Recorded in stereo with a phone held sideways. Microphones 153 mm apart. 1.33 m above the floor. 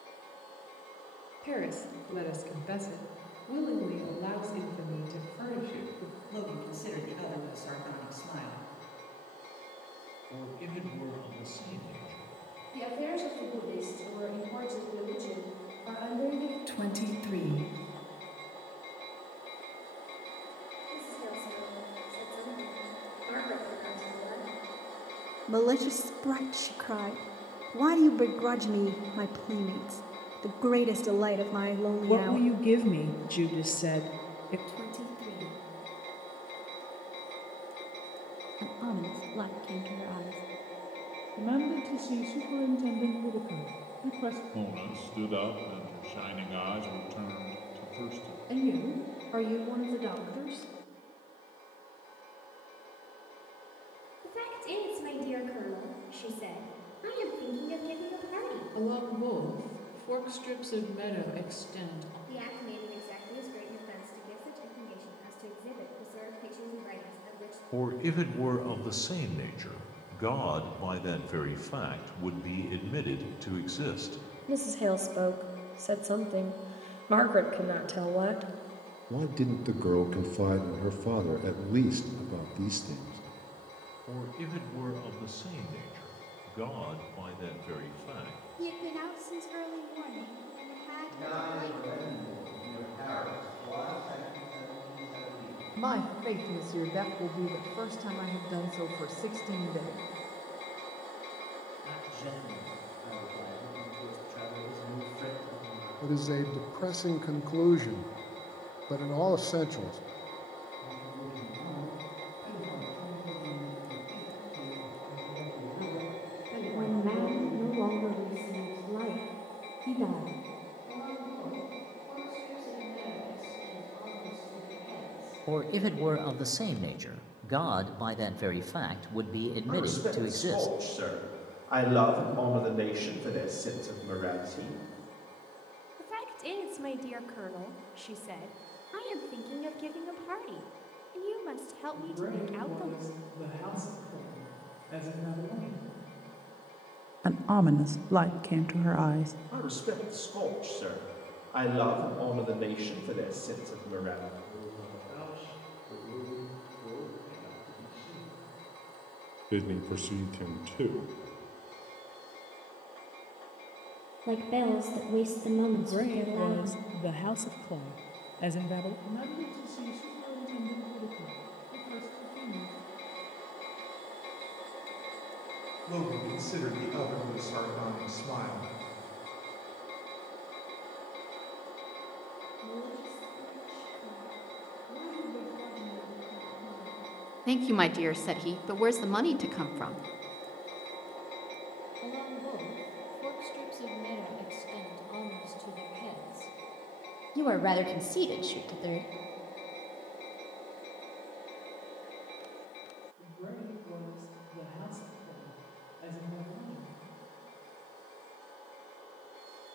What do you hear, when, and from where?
1.4 s a woman speaking: 60° left (ahead or behind), 1.3 m; by 6.2 s 70° left (ahead or behind), 3 m
6.3 s a man speaking: 80° left, 3 m
10.3 s a man speaking: 65° left (ahead or behind), 2.5 m
12.7 s a woman speaking: 15° left (ahead or behind), 5.5 m
16.7 s a woman speaking: 80° left, 2.5 m
20.9 s a woman speaking: 60° left (ahead or behind), 5 m
25.5 s a woman speaking: 20° right (ahead or behind), 0.6 m
32.1 s a woman speaking: 65° left (ahead or behind), 0.8 m
34.7 s a woman speaking: 40° right (ahead or behind), 2 m
38.6 s a woman speaking: 35° right (ahead or behind), 0.9 m
41.4 s a woman speaking: 40° right (ahead or behind), 0.6 m
44.5 s a man speaking: 50° right (ahead or behind), 1.4 m
48.5 s a woman speaking: 30° right (ahead or behind), 2.5 m
54.2 s a woman speaking: 75° left (ahead or behind), 3.5 m
58.8 s a woman speaking: 80° left, 1.9 m
62.3 s a woman speaking: 75° left (ahead or behind), 2 m
67.7 s a man speaking: 25° left (ahead or behind), 1.0 m
74.5 s a woman speaking: 45° right (ahead or behind), 1.1 m
79.1 s a man speaking: 65° right (ahead or behind), 1.0 m
84.1 s a man speaking: 10° left (ahead or behind), 0.8 m
88.6 s a woman speaking: 20° right (ahead or behind), 1.7 m
91.1 s a man speaking: 20° right (ahead or behind), 7.5 m
95.8 s a woman speaking: 25° right (ahead or behind), 1.2 m
101.8 s a man speaking: 85° left, 3 m
106.0 s a man speaking: 25° left (ahead or behind), 0.5 m
110.8 s a man speaking: 60° left (ahead or behind), 5.5 m
115.0 s a man speaking: 85° left, 2 m
116.8 s a woman speaking: 10° right (ahead or behind), 1.5 m
120.9 s a woman speaking: 5° right (ahead or behind), 7 m
125.5 s a man speaking: 25° right (ahead or behind), 0.5 m
129.7 s a man speaking: 25° right (ahead or behind), 2.5 m
136.0 s a woman speaking: centre (ahead or behind), 1.0 m
141.9 s a woman speaking: 10° right (ahead or behind), 3.5 m
147.2 s a woman speaking: 20° right (ahead or behind), 0.5 m
149.5 s a man speaking: 35° right (ahead or behind), 2 m
154.4 s a man speaking: 15° left (ahead or behind), 3.5 m
159.5 s a man speaking: 55° right (ahead or behind), 0.8 m
164.3 s a woman speaking: 55° right (ahead or behind), 0.9 m
165.7 s a woman speaking: 55° left (ahead or behind), 0.5 m
169.1 s a woman speaking: 65° left (ahead or behind), 1.1 m
175.9 s a man speaking: 20° left (ahead or behind), 4 m
182.6 s a woman speaking: 45° left (ahead or behind), 2 m
187.5 s a woman speaking: centre (ahead or behind), 0.6 m
192.0 s a woman speaking: 35° left (ahead or behind), 1.6 m
197.3 s a woman speaking: 25° left (ahead or behind), 0.9 m
203.2 s a woman speaking: 35° left (ahead or behind), 3 m